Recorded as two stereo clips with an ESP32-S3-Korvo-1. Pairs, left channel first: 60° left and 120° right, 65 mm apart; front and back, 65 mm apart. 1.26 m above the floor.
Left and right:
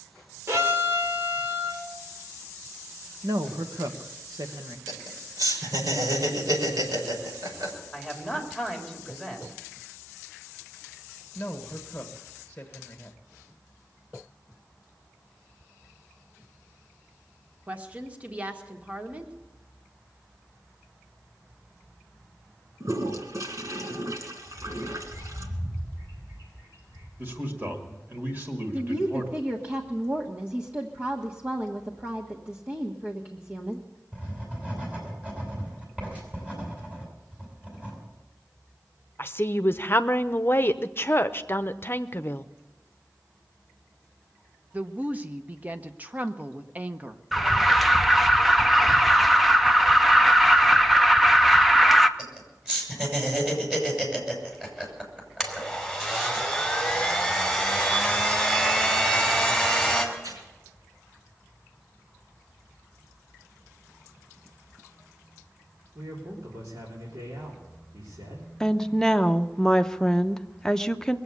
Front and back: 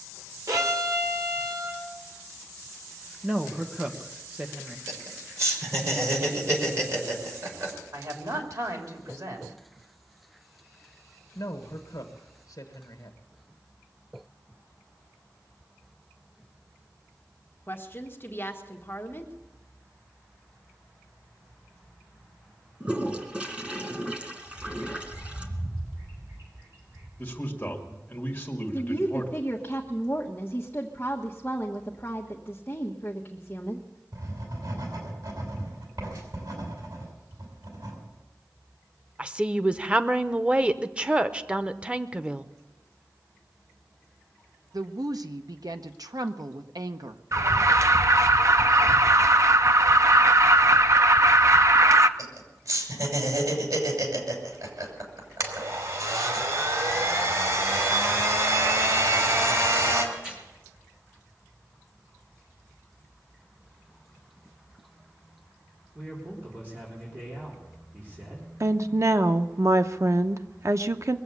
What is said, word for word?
No, her cook, said Henry. I have not time to present. No, her cook, said Henriette. Questions to be asked in Parliament? This was done, and we saluted he viewed the figure of Captain Wharton as he stood proudly swelling with a pride that disdained further concealment. I see you was hammering away at the church down at Tankerville. The woozy began to tremble with anger. We are both of us having a day out, he said. And now, my friend, as you can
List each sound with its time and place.
0.5 s a violin: 160° right, 1.9 m
3.2 s a woman speaking: 105° right, 1.4 m
4.9 s laughter: 135° right, 5.5 m
7.9 s a man speaking: 160° left, 3 m
11.3 s a woman speaking: 10° right, 1.6 m
17.7 s a woman speaking: 55° right, 1.6 m
22.8 s a toilet flushing: 110° right, 2 m
24.5 s a bird: 155° right, 7 m
27.2 s a man speaking: 70° right, 2 m
28.7 s a woman speaking: 65° right, 1.4 m
34.1 s writing: 170° left, 5.5 m
39.2 s a woman speaking: 110° left, 0.8 m
44.7 s a woman speaking: 175° left, 0.9 m
47.3 s an alarm: 155° left, 0.6 m
52.2 s laughter: 165° left, 6.5 m
55.4 s a blender: 155° left, 2.5 m
60.1 s tearing paper: 105° right, 5.5 m
66.0 s a man speaking: 115° right, 4 m
68.6 s a woman speaking: 140° left, 0.8 m